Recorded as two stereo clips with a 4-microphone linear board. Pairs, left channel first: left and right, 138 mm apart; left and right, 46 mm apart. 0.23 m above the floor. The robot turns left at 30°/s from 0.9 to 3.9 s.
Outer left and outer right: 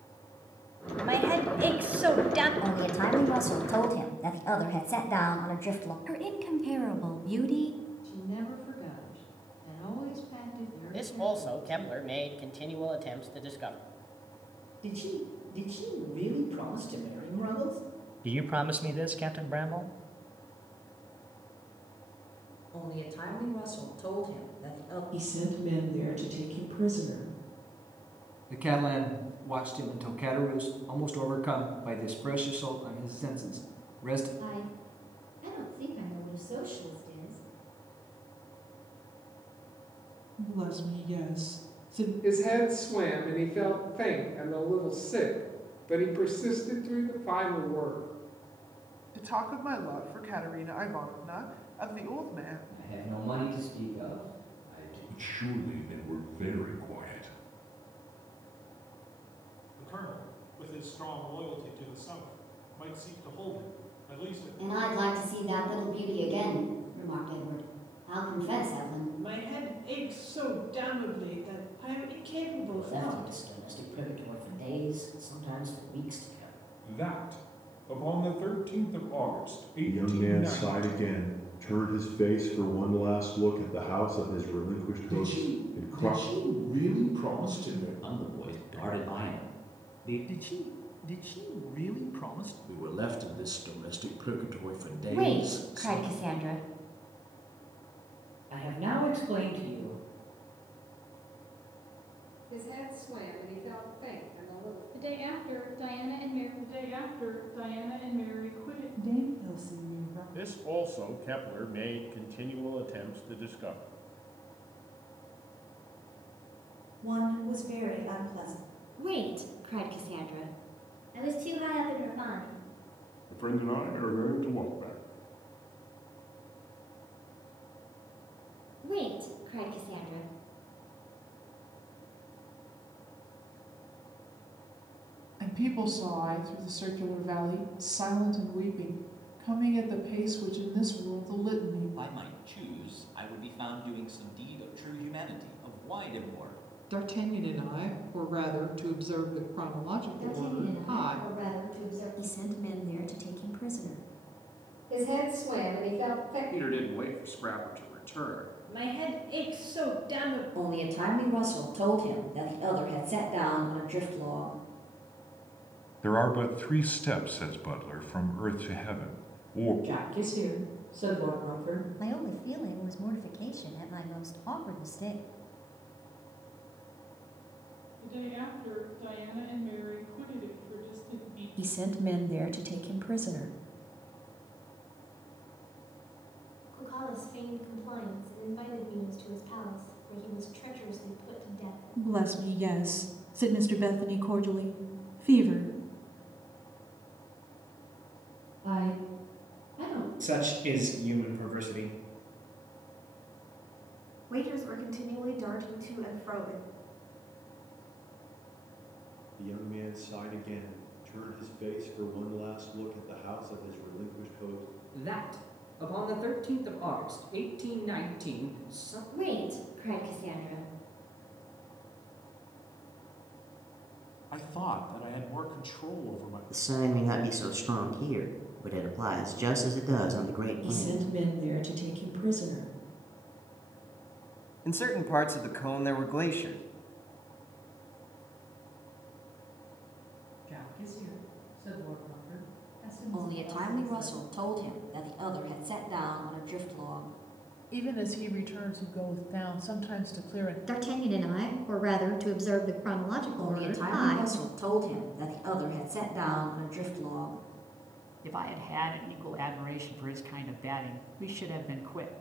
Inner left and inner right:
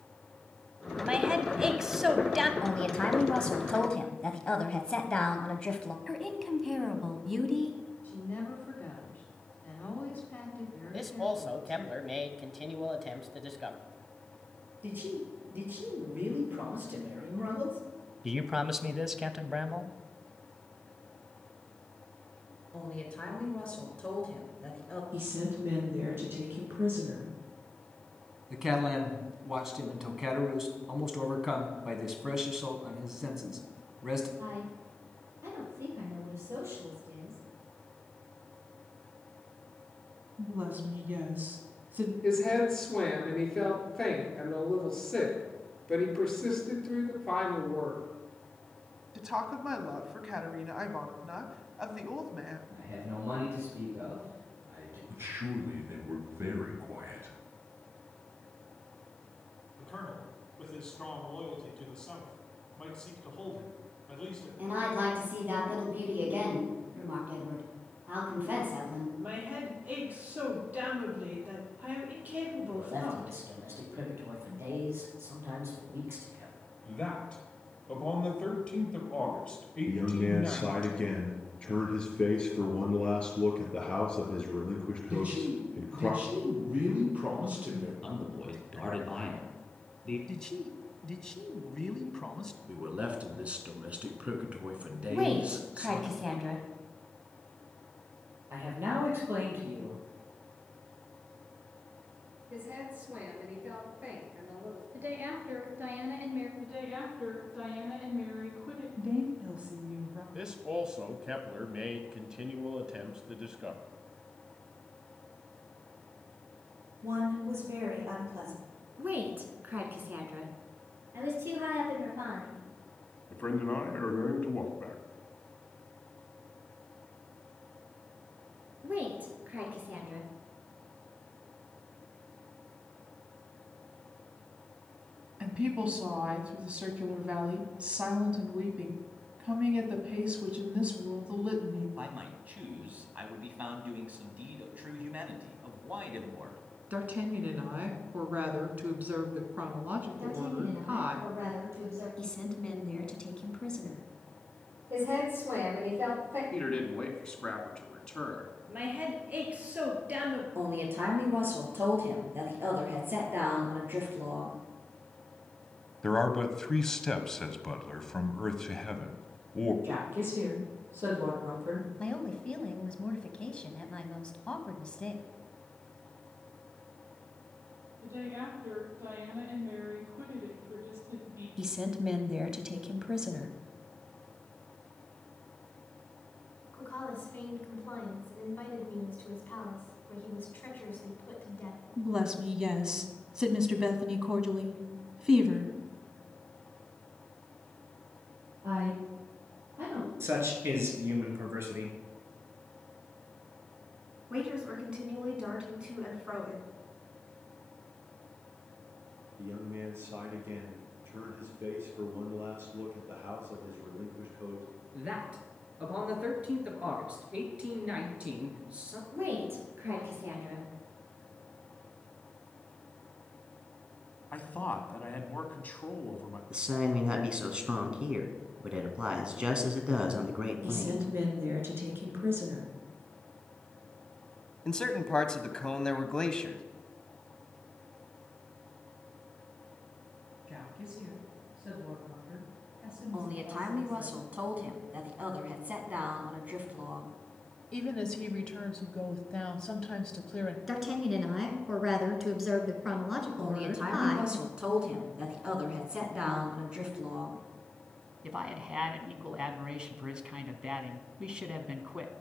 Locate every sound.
1.0 s a woman speaking: 130° right, 1.2 m; by 2.5 s 175° right, 1.2 m
2.6 s a woman speaking: 20° left (ahead or behind), 1.0 m
6.1 s a woman speaking: centre (ahead or behind), 1.5 m
8.0 s a woman speaking: 35° left (ahead or behind), 2 m
10.9 s a man speaking: centre (ahead or behind), 1.3 m
14.8 s a man speaking: 45° right (ahead or behind), 5 m
18.2 s a man speaking: 10° right (ahead or behind), 1.0 m
22.7 s a woman speaking: 20° left (ahead or behind), 3.5 m
25.1 s a woman speaking: 60° right (ahead or behind), 3 m
28.5 s a man speaking: 10° right (ahead or behind), 2.5 m
34.4 s a woman speaking: 80° right, 6.5 m
40.4 s a woman speaking: 45° right (ahead or behind), 1.7 m
42.2 s a woman speaking: 5° left (ahead or behind), 4.5 m
49.1 s a woman speaking: 15° right (ahead or behind), 1.6 m
52.7 s a man speaking: 80° right, 7.5 m
55.1 s a man speaking: 65° right (ahead or behind), 4 m
59.8 s a man speaking: 15° left (ahead or behind), 5.5 m
64.6 s a woman speaking: 40° right (ahead or behind), 5.5 m
69.2 s a woman speaking: 40° right (ahead or behind), 7 m
72.7 s a man speaking: 70° right (ahead or behind), 6.5 m
76.8 s a man speaking: 15° left (ahead or behind), 4 m
79.9 s a man speaking: 20° left (ahead or behind), 4.5 m
85.1 s a man speaking: 30° right (ahead or behind), 6 m
88.0 s a man speaking: 20° left (ahead or behind), 4 m
90.3 s a man speaking: 15° left (ahead or behind), 1.5 m
92.7 s a man speaking: 30° right (ahead or behind), 2 m
95.1 s a woman speaking: 5° right (ahead or behind), 1.4 m
98.5 s a man speaking: 60° right (ahead or behind), 6 m
102.5 s a woman speaking: 35° right (ahead or behind), 4.5 m
104.9 s a woman speaking: 45° right (ahead or behind), 3.5 m
106.6 s a woman speaking: 20° right (ahead or behind), 3 m
109.0 s a woman speaking: 30° right (ahead or behind), 1.4 m
110.3 s a man speaking: 15° right (ahead or behind), 1.0 m
117.0 s a woman speaking: 75° right (ahead or behind), 7.5 m
119.0 s a woman speaking: 45° right (ahead or behind), 2.5 m
121.1 s a woman speaking: 70° right (ahead or behind), 5.5 m
123.3 s a man speaking: 40° left (ahead or behind), 1.5 m
128.8 s a woman speaking: 35° right (ahead or behind), 3.5 m
135.4 s a woman speaking: 30° right (ahead or behind), 1.6 m
142.0 s a man speaking: 35° right (ahead or behind), 1.9 m
146.9 s a woman speaking: 40° right (ahead or behind), 2.5 m
150.2 s a woman speaking: 80° right, 6 m
152.2 s a woman speaking: 20° left (ahead or behind), 2.5 m
154.9 s a woman speaking: 65° right (ahead or behind), 8 m
156.5 s a man speaking: 15° left (ahead or behind), 2.5 m
158.7 s a woman speaking: 35° right (ahead or behind), 3.5 m
160.6 s a woman speaking: 55° right (ahead or behind), 4 m
166.0 s a man speaking: 10° left (ahead or behind), 1.1 m
169.8 s a woman speaking: 65° right (ahead or behind), 6.5 m
172.0 s a woman speaking: 25° left (ahead or behind), 1.5 m
178.0 s a woman speaking: 65° right (ahead or behind), 6 m
181.6 s a woman speaking: 15° right (ahead or behind), 0.9 m
186.7 s a woman speaking: 40° left (ahead or behind), 2 m
192.0 s a woman speaking: 15° right (ahead or behind), 1.5 m
198.6 s a woman speaking: 75° right (ahead or behind), 6 m
200.2 s a man speaking: 70° right (ahead or behind), 3.5 m
204.3 s a woman speaking: 25° right (ahead or behind), 2.5 m
209.4 s a man speaking: 65° right (ahead or behind), 4.5 m
214.9 s a man speaking: 30° right (ahead or behind), 3.5 m
219.1 s a woman speaking: 65° right (ahead or behind), 5 m
224.3 s a man speaking: 40° left (ahead or behind), 1.6 m
226.5 s a man speaking: 25° right (ahead or behind), 1.9 m
230.6 s a woman speaking: 60° right (ahead or behind), 3.5 m
234.7 s a man speaking: 15° left (ahead or behind), 1.1 m
240.5 s a woman speaking: 20° right (ahead or behind), 4.5 m
243.1 s a woman speaking: 35° right (ahead or behind), 2.5 m
247.7 s a woman speaking: 20° left (ahead or behind), 1.0 m
250.7 s a woman speaking: 5° right (ahead or behind), 2.5 m
253.4 s a woman speaking: 20° right (ahead or behind), 2.5 m
258.2 s a man speaking: 20° right (ahead or behind), 1.5 m